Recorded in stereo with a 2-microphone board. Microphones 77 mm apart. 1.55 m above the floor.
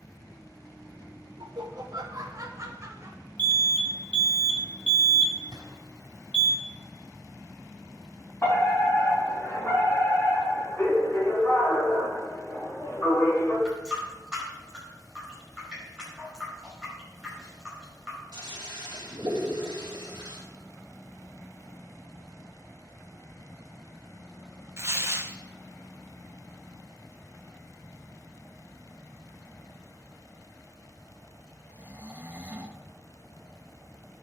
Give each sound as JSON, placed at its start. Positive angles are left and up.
{"t": 1.4, "sound": "laughter", "side_deg": -70, "distance_m": 1.3}
{"t": 3.4, "sound": "an alarm", "side_deg": 15, "distance_m": 1.7}
{"t": 5.5, "sound": "a gunshot", "side_deg": -65, "distance_m": 3.5}
{"t": 8.4, "sound": "a fire alarm", "side_deg": 40, "distance_m": 4.5}
{"t": 13.7, "sound": "a running tap", "side_deg": -10, "distance_m": 5.0}
{"t": 18.3, "sound": "a toilet flushing", "side_deg": -85, "distance_m": 2.5}
{"t": 24.8, "sound": "tearing paper", "side_deg": -35, "distance_m": 0.8}
{"t": 31.7, "sound": "snoring", "side_deg": -25, "distance_m": 0.9}